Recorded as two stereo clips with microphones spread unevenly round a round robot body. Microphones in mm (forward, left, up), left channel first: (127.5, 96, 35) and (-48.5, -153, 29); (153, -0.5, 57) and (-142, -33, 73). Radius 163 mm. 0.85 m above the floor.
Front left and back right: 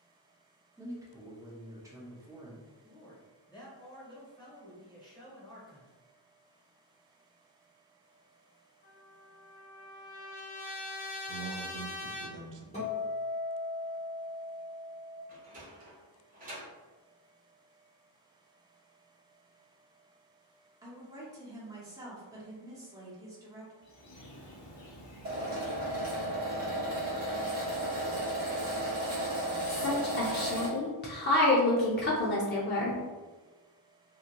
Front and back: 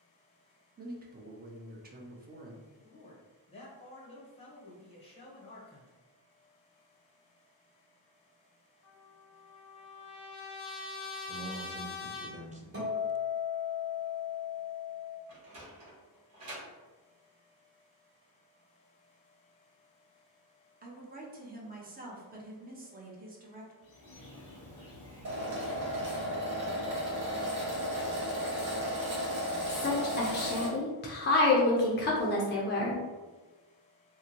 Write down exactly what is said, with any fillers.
Many people were waiting their turn before him. Lord, that poor little fellow would be a show in our country. I would write to him myself, but had mislaid his direct... Such a shabby, tired-looking couple as they were.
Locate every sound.
0.8 s a man speaking: 170° left, 0.5 m
2.8 s a man speaking: 5° right, 0.8 m
8.8 s a trumpet: 35° left, 1.1 m
11.3 s a man speaking: 105° right, 0.6 m
12.7 s a guitar: 125° left, 0.9 m
15.3 s a sliding door: straight behind, 1.3 m
20.8 s a woman speaking: 175° left, 0.7 m
23.8 s a bird: 35° left, 1.0 m
25.2 s a drill: straight behind, 1.0 m
29.7 s a woman speaking: 20° left, 0.6 m